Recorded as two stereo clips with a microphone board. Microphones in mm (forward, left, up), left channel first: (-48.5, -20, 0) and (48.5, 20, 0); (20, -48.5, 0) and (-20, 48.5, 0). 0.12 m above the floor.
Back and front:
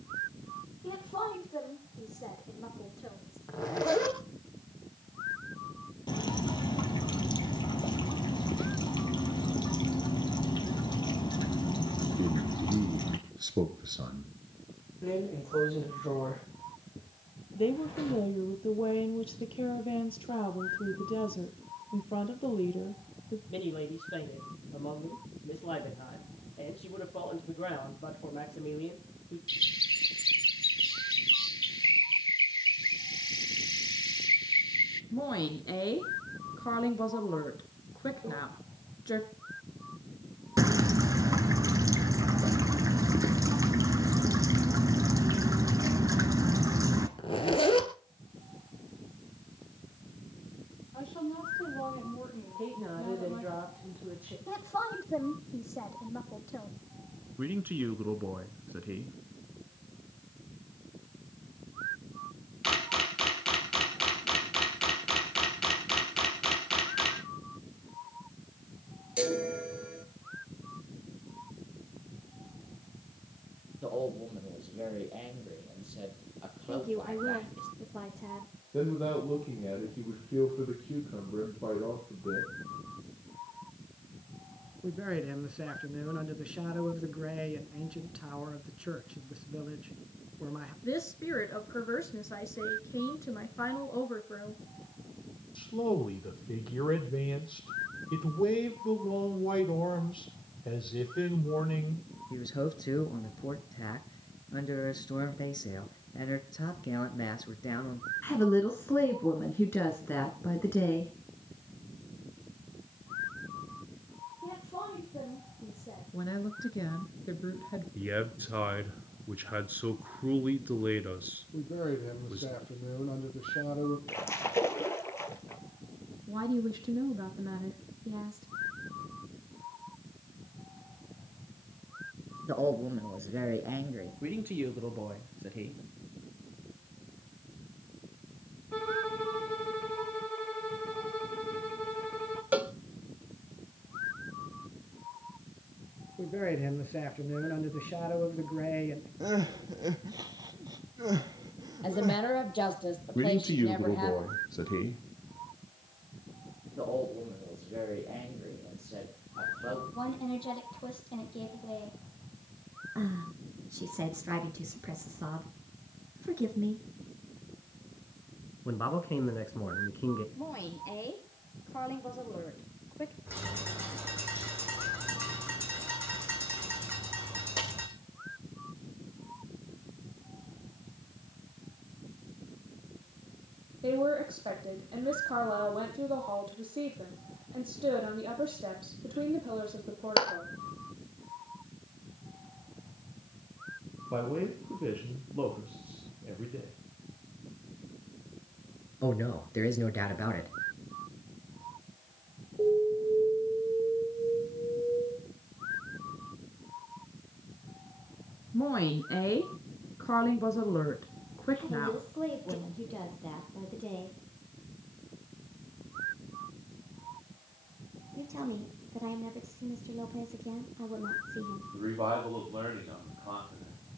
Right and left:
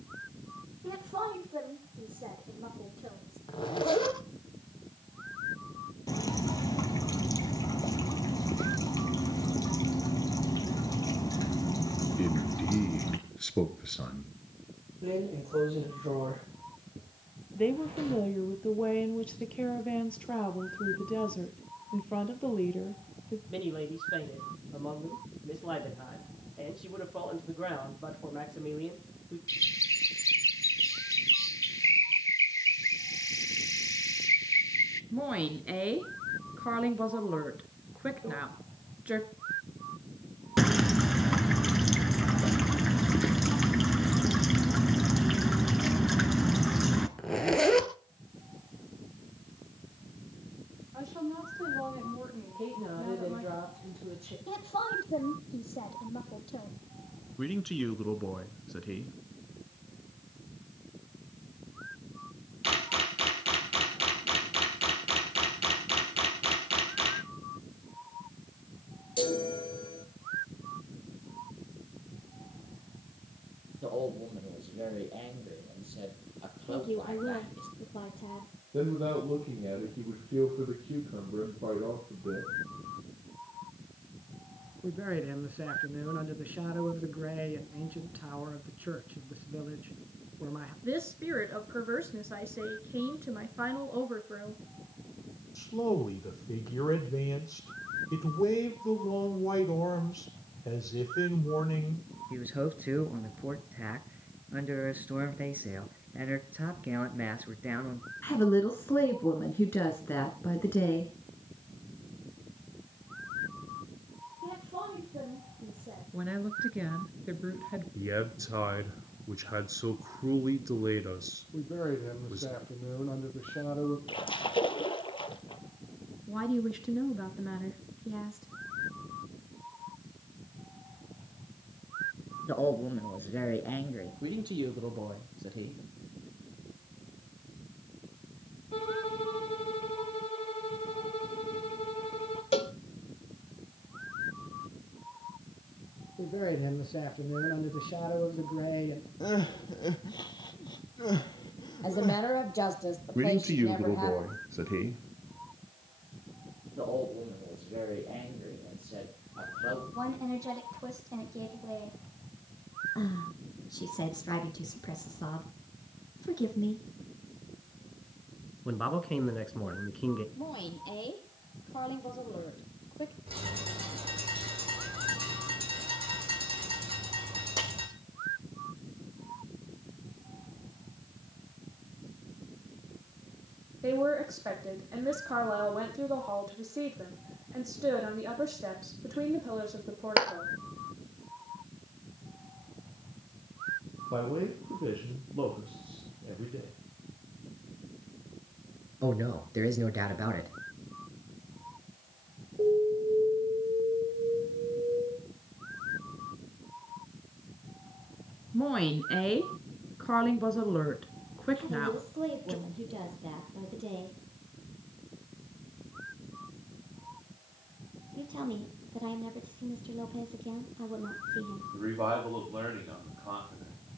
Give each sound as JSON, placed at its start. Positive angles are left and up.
{"t": 0.8, "sound": "a woman speaking", "azimuth_deg": 160, "distance_m": 7.5}
{"t": 3.5, "sound": "a zipper", "azimuth_deg": -105, "distance_m": 3.5}
{"t": 6.1, "sound": "dripping", "azimuth_deg": -120, "distance_m": 1.3}
{"t": 12.2, "sound": "a man speaking", "azimuth_deg": 15, "distance_m": 1.8}
{"t": 15.0, "sound": "a drawer", "azimuth_deg": 135, "distance_m": 5.5}
{"t": 17.6, "sound": "a woman speaking", "azimuth_deg": -145, "distance_m": 2.5}
{"t": 23.5, "sound": "a man speaking", "azimuth_deg": -165, "distance_m": 4.0}
{"t": 29.5, "sound": "a bird", "azimuth_deg": -120, "distance_m": 0.5}
{"t": 35.1, "sound": "a woman speaking", "azimuth_deg": 180, "distance_m": 2.0}
{"t": 38.2, "sound": "a microwave", "azimuth_deg": 70, "distance_m": 7.0}
{"t": 40.6, "sound": "dripping", "azimuth_deg": 25, "distance_m": 1.1}
{"t": 47.2, "sound": "a zipper", "azimuth_deg": -155, "distance_m": 1.7}
{"t": 50.9, "sound": "a woman speaking", "azimuth_deg": 165, "distance_m": 5.5}
{"t": 52.5, "sound": "a woman speaking", "azimuth_deg": 95, "distance_m": 5.5}
{"t": 54.5, "sound": "a woman speaking", "azimuth_deg": -95, "distance_m": 4.0}
{"t": 57.4, "sound": "a man speaking", "azimuth_deg": 15, "distance_m": 1.2}
{"t": 62.6, "sound": "a camera shutter", "azimuth_deg": 115, "distance_m": 4.0}
{"t": 69.2, "sound": "a chime", "azimuth_deg": -55, "distance_m": 1.0}
{"t": 73.8, "sound": "a man speaking", "azimuth_deg": 100, "distance_m": 4.0}
{"t": 76.7, "sound": "a woman speaking", "azimuth_deg": -65, "distance_m": 2.5}
{"t": 78.7, "sound": "a man speaking", "azimuth_deg": 120, "distance_m": 4.0}
{"t": 84.8, "sound": "a man speaking", "azimuth_deg": 80, "distance_m": 1.2}
{"t": 90.8, "sound": "a woman speaking", "azimuth_deg": 160, "distance_m": 2.0}
{"t": 95.5, "sound": "a man speaking", "azimuth_deg": -125, "distance_m": 4.5}
{"t": 102.3, "sound": "a man speaking", "azimuth_deg": 180, "distance_m": 1.5}
{"t": 108.2, "sound": "a woman speaking", "azimuth_deg": -115, "distance_m": 1.7}
{"t": 114.4, "sound": "a woman speaking", "azimuth_deg": 145, "distance_m": 3.5}
{"t": 116.1, "sound": "a woman speaking", "azimuth_deg": 180, "distance_m": 1.9}
{"t": 118.0, "sound": "a man speaking", "azimuth_deg": 80, "distance_m": 1.3}
{"t": 121.5, "sound": "a man speaking", "azimuth_deg": -140, "distance_m": 4.0}
{"t": 124.1, "sound": "a splash", "azimuth_deg": -95, "distance_m": 1.0}
{"t": 126.3, "sound": "a woman speaking", "azimuth_deg": 30, "distance_m": 1.6}
{"t": 132.5, "sound": "a man speaking", "azimuth_deg": -15, "distance_m": 1.2}
{"t": 134.2, "sound": "a man speaking", "azimuth_deg": 85, "distance_m": 2.0}
{"t": 138.7, "sound": "a violin", "azimuth_deg": -85, "distance_m": 4.0}
{"t": 142.5, "sound": "a cowbell", "azimuth_deg": -55, "distance_m": 0.5}
{"t": 146.2, "sound": "a man speaking", "azimuth_deg": -90, "distance_m": 2.0}
{"t": 149.2, "sound": "crying", "azimuth_deg": -25, "distance_m": 0.9}
{"t": 151.8, "sound": "a woman speaking", "azimuth_deg": -125, "distance_m": 3.0}
{"t": 153.2, "sound": "a man speaking", "azimuth_deg": 165, "distance_m": 2.0}
{"t": 156.8, "sound": "a man speaking", "azimuth_deg": 85, "distance_m": 8.0}
{"t": 159.9, "sound": "a woman speaking", "azimuth_deg": 170, "distance_m": 5.5}
{"t": 162.9, "sound": "a woman speaking", "azimuth_deg": -30, "distance_m": 2.0}
{"t": 168.7, "sound": "a man speaking", "azimuth_deg": -145, "distance_m": 1.5}
{"t": 170.3, "sound": "a woman speaking", "azimuth_deg": -100, "distance_m": 3.0}
{"t": 173.3, "sound": "a bird", "azimuth_deg": 90, "distance_m": 2.5}
{"t": 177.6, "sound": "a clap", "azimuth_deg": 160, "distance_m": 4.5}
{"t": 183.8, "sound": "a woman speaking", "azimuth_deg": 55, "distance_m": 5.0}
{"t": 190.2, "sound": "a clap", "azimuth_deg": -175, "distance_m": 1.9}
{"t": 194.1, "sound": "a man speaking", "azimuth_deg": 95, "distance_m": 3.5}
{"t": 199.0, "sound": "a man speaking", "azimuth_deg": 150, "distance_m": 2.0}
{"t": 202.6, "sound": "an alarm", "azimuth_deg": 105, "distance_m": 9.0}
{"t": 208.5, "sound": "a woman speaking", "azimuth_deg": -145, "distance_m": 1.2}
{"t": 211.6, "sound": "a woman speaking", "azimuth_deg": 125, "distance_m": 4.5}
{"t": 218.2, "sound": "a woman speaking", "azimuth_deg": 80, "distance_m": 3.0}
{"t": 221.7, "sound": "a man speaking", "azimuth_deg": 65, "distance_m": 7.0}